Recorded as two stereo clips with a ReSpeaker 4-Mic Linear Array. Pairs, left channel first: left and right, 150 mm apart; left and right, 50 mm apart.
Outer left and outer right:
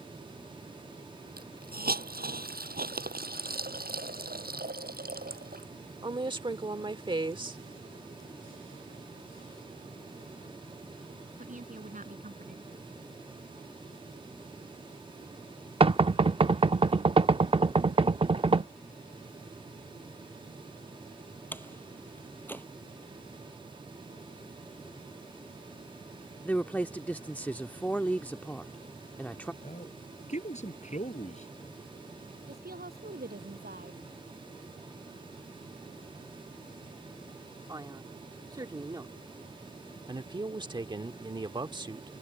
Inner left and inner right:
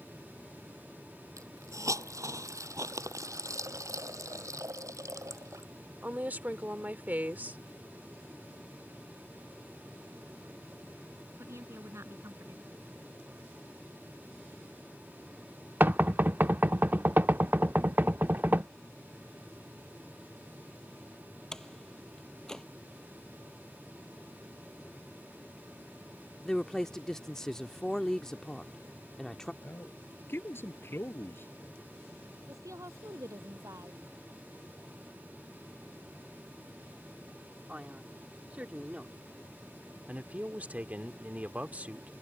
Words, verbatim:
Only a sprinkle on my face. What do you feel would not be comforting? They were placed at distances of four leagues apart, and I tried. Oh, give him some clothes. Let's feel how smooth it is inside. Ion, certainly not. An appeal was taken in the above suit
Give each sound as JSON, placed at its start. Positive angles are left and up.
{"t": 1.4, "sound": "a hiss", "side_deg": -85}
{"t": 6.0, "sound": "a woman speaking", "side_deg": -35}
{"t": 11.4, "sound": "a woman speaking", "side_deg": -60}
{"t": 15.8, "sound": "knocking", "side_deg": -35}
{"t": 21.5, "sound": "a door slam", "side_deg": 10}
{"t": 26.4, "sound": "a woman speaking", "side_deg": 10}
{"t": 29.6, "sound": "a man speaking", "side_deg": 50}
{"t": 32.5, "sound": "a woman speaking", "side_deg": -85}
{"t": 37.7, "sound": "a man speaking", "side_deg": -25}
{"t": 40.1, "sound": "a man speaking", "side_deg": -30}